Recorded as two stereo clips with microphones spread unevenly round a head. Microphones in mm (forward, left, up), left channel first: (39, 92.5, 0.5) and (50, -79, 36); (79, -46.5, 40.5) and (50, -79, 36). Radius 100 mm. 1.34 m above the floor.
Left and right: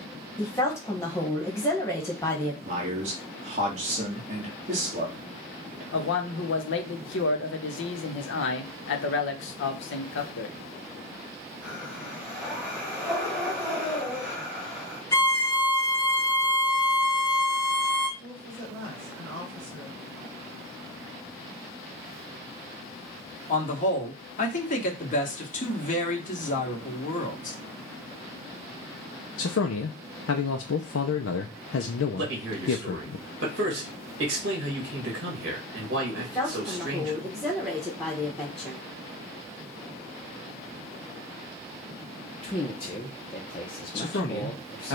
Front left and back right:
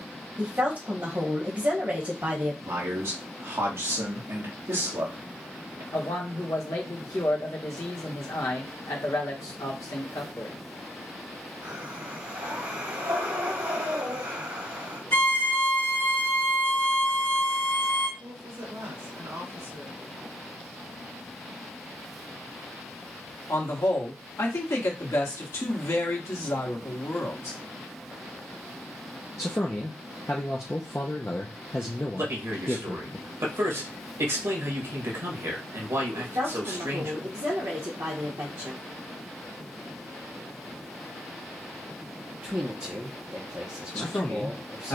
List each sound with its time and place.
0.4 s a woman speaking: 170° left, 1.2 m
2.6 s a man speaking: 140° right, 1.7 m
5.9 s a man speaking: 80° left, 1.1 m
11.6 s breathing: 165° right, 2.0 m
15.1 s a violin: 15° left, 1.3 m
18.2 s a woman speaking: 120° right, 2.5 m
23.5 s a man speaking: 50° left, 1.7 m
29.4 s a man speaking: 110° left, 0.5 m
32.2 s a man speaking: 125° right, 2 m
36.2 s a woman speaking: straight behind, 1.1 m
42.4 s a man speaking: 165° left, 0.7 m
44.0 s a man speaking: 80° left, 1.6 m